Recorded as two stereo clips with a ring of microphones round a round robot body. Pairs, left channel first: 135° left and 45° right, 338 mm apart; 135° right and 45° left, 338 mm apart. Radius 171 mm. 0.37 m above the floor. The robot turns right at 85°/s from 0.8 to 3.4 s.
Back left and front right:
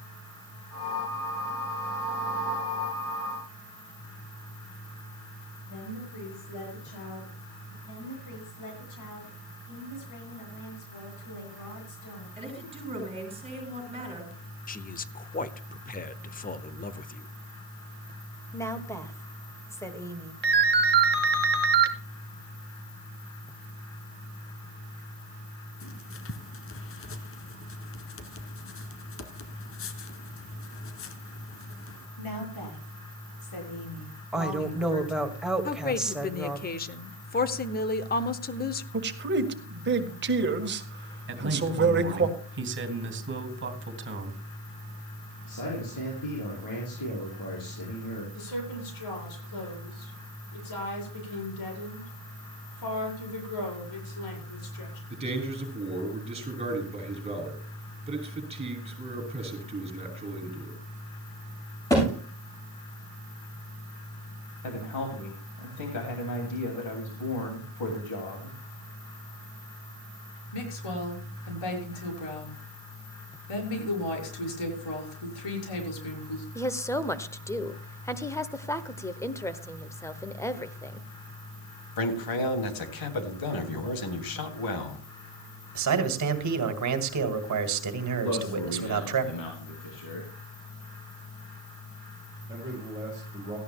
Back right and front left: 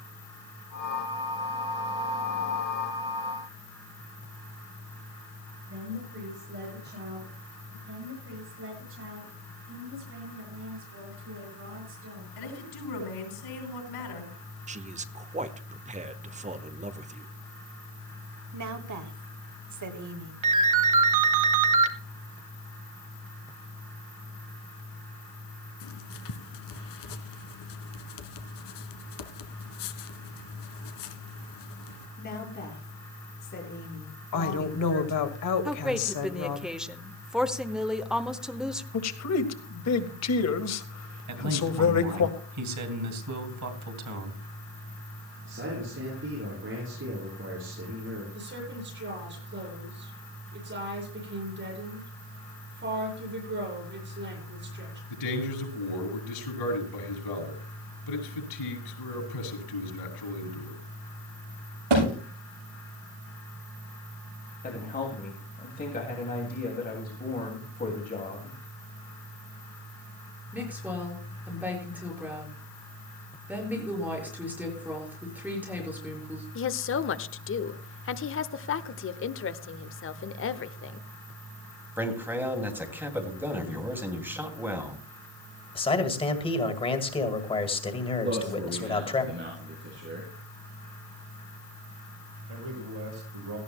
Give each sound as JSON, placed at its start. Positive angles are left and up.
{"t": 5.7, "sound": "a woman speaking", "azimuth_deg": 105, "distance_m": 8.0}
{"t": 7.8, "sound": "a woman speaking", "azimuth_deg": 100, "distance_m": 9.5}
{"t": 12.4, "sound": "a woman speaking", "azimuth_deg": -120, "distance_m": 6.5}
{"t": 14.7, "sound": "a man speaking", "azimuth_deg": 95, "distance_m": 1.0}
{"t": 18.5, "sound": "a woman speaking", "azimuth_deg": 55, "distance_m": 2.0}
{"t": 20.4, "sound": "a ringtone", "azimuth_deg": 15, "distance_m": 1.9}
{"t": 25.8, "sound": "writing", "azimuth_deg": -170, "distance_m": 1.4}
{"t": 32.2, "sound": "a woman speaking", "azimuth_deg": 160, "distance_m": 7.5}
{"t": 34.3, "sound": "a woman speaking", "azimuth_deg": -135, "distance_m": 2.0}
{"t": 35.6, "sound": "a woman speaking", "azimuth_deg": 130, "distance_m": 1.0}
{"t": 38.9, "sound": "a man speaking", "azimuth_deg": -100, "distance_m": 2.0}
{"t": 41.3, "sound": "a man speaking", "azimuth_deg": 10, "distance_m": 2.5}
{"t": 45.5, "sound": "a man speaking", "azimuth_deg": 100, "distance_m": 6.5}
{"t": 48.3, "sound": "a woman speaking", "azimuth_deg": 105, "distance_m": 9.5}
{"t": 55.1, "sound": "a man speaking", "azimuth_deg": -120, "distance_m": 6.0}
{"t": 61.9, "sound": "a thud", "azimuth_deg": 55, "distance_m": 8.0}
{"t": 64.6, "sound": "a woman speaking", "azimuth_deg": 160, "distance_m": 3.0}
{"t": 70.5, "sound": "a woman speaking", "azimuth_deg": 130, "distance_m": 6.5}
{"t": 76.5, "sound": "a woman speaking", "azimuth_deg": -150, "distance_m": 1.1}
{"t": 82.0, "sound": "a man speaking", "azimuth_deg": 130, "distance_m": 3.0}
{"t": 85.8, "sound": "a man speaking", "azimuth_deg": -65, "distance_m": 2.0}
{"t": 88.2, "sound": "a man speaking", "azimuth_deg": 105, "distance_m": 3.5}
{"t": 92.5, "sound": "a man speaking", "azimuth_deg": 35, "distance_m": 4.0}